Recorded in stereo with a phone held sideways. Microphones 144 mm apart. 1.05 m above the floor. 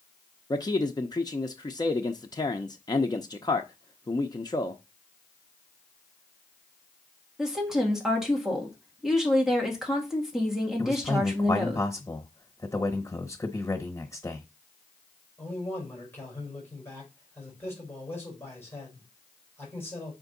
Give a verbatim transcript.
Rakid has been preaching this crusade against the Terrans and against Jakark, whom we control. The symptoms are twofold. Usually there is constant sneezing and discharge from the nose. It was plainly quite impossible that the wedding clothes could be ready next day. Only one, muttered Calhoun, looking back as a pistol ball whistled by his head. I can settle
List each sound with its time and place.
0.5 s a man speaking: 30° left (ahead or behind), 0.6 m
7.4 s a woman speaking: 5° right (ahead or behind), 2 m
10.8 s a man speaking: 20° left (ahead or behind), 0.9 m
15.4 s a man speaking: 15° left (ahead or behind), 4.5 m